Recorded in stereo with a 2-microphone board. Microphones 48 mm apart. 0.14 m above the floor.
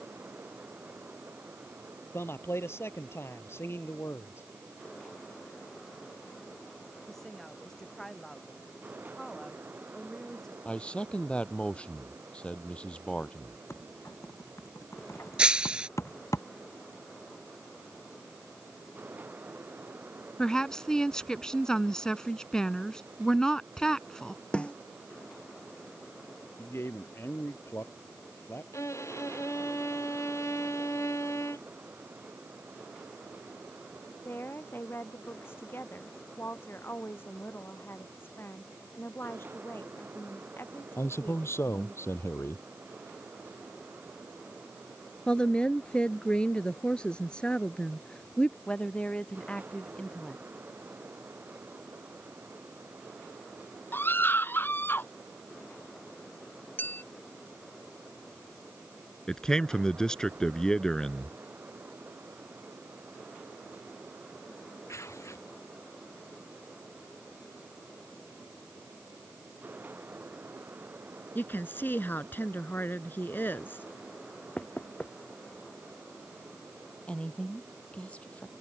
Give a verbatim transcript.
Thumb I played a second time, singing the words. To sing out is to cry loudly, to call out, or merely to... I second that motion, said Missus Barton. Perhaps the inscriptions on the suffrage banners were not tactful. He gave an angry cluck, clap. There they read the books together, Walter always a little ahead of his friend, and obliged to wait at the end of every... I suppose so, said Harry. While the men fed grain to the horses and saddled them, we... whether there is an active intellect. It came from the district of Yederen. You can see how tender-hearted he is. Anything? gasped Fred.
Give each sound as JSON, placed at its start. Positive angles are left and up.
{"t": 2.1, "sound": "a man speaking", "side_deg": 60}
{"t": 7.1, "sound": "a woman speaking", "side_deg": 10}
{"t": 10.7, "sound": "a man speaking", "side_deg": 20}
{"t": 13.7, "sound": "typing on a keyboard", "side_deg": 85}
{"t": 15.4, "sound": "breaking glass", "side_deg": -20}
{"t": 20.4, "sound": "a woman speaking", "side_deg": 15}
{"t": 24.5, "sound": "a snare drum", "side_deg": 20}
{"t": 26.6, "sound": "a man speaking", "side_deg": 60}
{"t": 28.7, "sound": "a violin", "side_deg": 90}
{"t": 34.2, "sound": "a woman speaking", "side_deg": 50}
{"t": 41.0, "sound": "a man speaking", "side_deg": 65}
{"t": 45.3, "sound": "a woman speaking", "side_deg": 20}
{"t": 48.7, "sound": "a woman speaking", "side_deg": 25}
{"t": 53.9, "sound": "a scream", "side_deg": 50}
{"t": 56.8, "sound": "a clink", "side_deg": 45}
{"t": 59.3, "sound": "a man speaking", "side_deg": 15}
{"t": 64.9, "sound": "tearing paper", "side_deg": 85}
{"t": 71.3, "sound": "a woman speaking", "side_deg": 45}
{"t": 74.6, "sound": "knocking", "side_deg": 30}
{"t": 77.1, "sound": "a woman speaking", "side_deg": 25}